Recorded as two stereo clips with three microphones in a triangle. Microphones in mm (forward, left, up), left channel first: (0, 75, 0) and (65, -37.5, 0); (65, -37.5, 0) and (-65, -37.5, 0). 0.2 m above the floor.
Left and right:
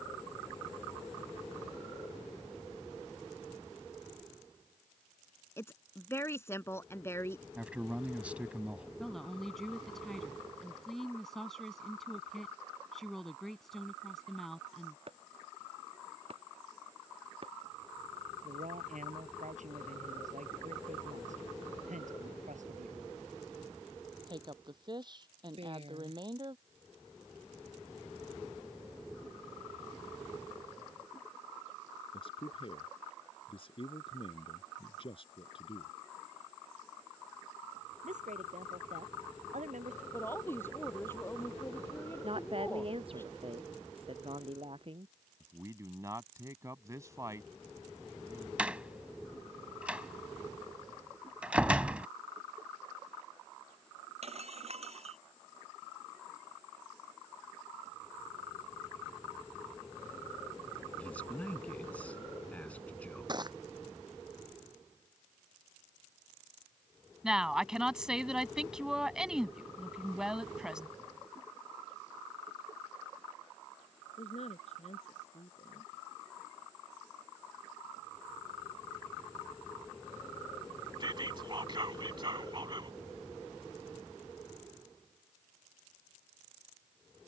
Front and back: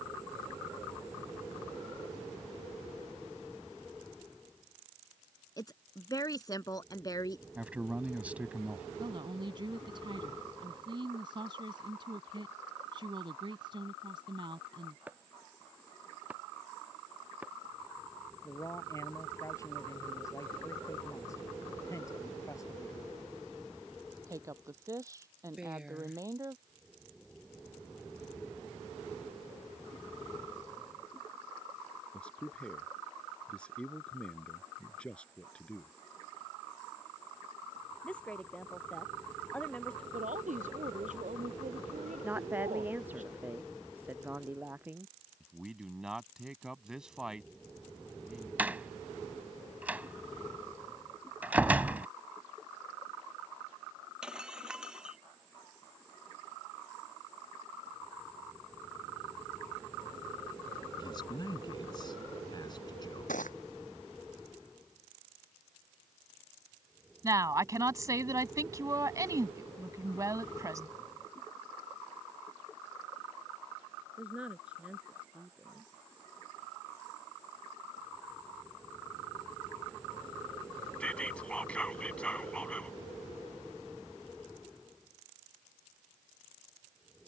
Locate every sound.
5.6 s a woman speaking: 55° left
7.5 s a man speaking: 120° right
9.0 s a woman speaking: 155° right
15.1 s chopping: 100° right
18.4 s a man speaking: 65° right
24.3 s a woman speaking: 115° right
25.6 s a woman speaking: 95° right
32.1 s a man speaking: 80° left
38.0 s a woman speaking: 80° right
40.1 s a woman speaking: 165° right
42.2 s a woman speaking: 105° right
45.4 s a man speaking: 100° right
48.6 s a door slam: 125° right
54.2 s breaking glass: 95° right
61.0 s a man speaking: 45° left
63.3 s crushing: 5° right
67.2 s a woman speaking: 140° right
74.2 s a woman speaking: 100° left
81.0 s whispering: 75° right